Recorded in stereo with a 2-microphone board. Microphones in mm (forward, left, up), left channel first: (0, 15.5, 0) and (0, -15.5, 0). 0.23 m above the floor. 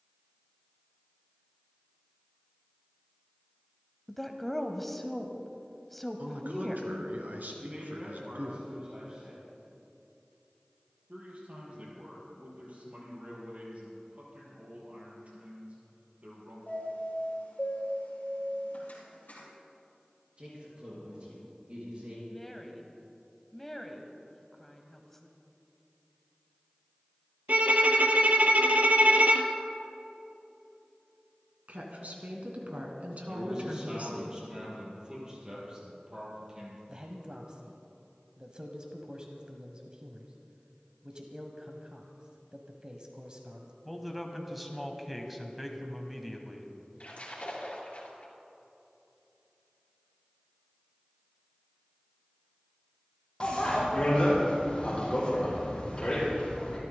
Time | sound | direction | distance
4.1 | a woman speaking | 5° left (ahead or behind) | 0.9 m
6.2 | a man speaking | 70° right (ahead or behind) | 2.5 m
7.6 | a man speaking | 35° right (ahead or behind) | 2.5 m
11.1 | a man speaking | 45° right (ahead or behind) | 5 m
16.7 | a chime | 60° left (ahead or behind) | 4.5 m
20.4 | a man speaking | 35° right (ahead or behind) | 4.5 m
22.3 | a woman speaking | 10° left (ahead or behind) | 1.4 m
27.5 | a violin | 50° right (ahead or behind) | 1.0 m
31.7 | a woman speaking | 55° right (ahead or behind) | 2.5 m
33.3 | a man speaking | 20° right (ahead or behind) | 5.5 m
36.9 | a man speaking | 30° right (ahead or behind) | 1.1 m
43.9 | a man speaking | 5° right (ahead or behind) | 1.6 m
47.0 | a splash | 40° left (ahead or behind) | 3 m
53.4 | a bicycle bell | 35° left (ahead or behind) | 6 m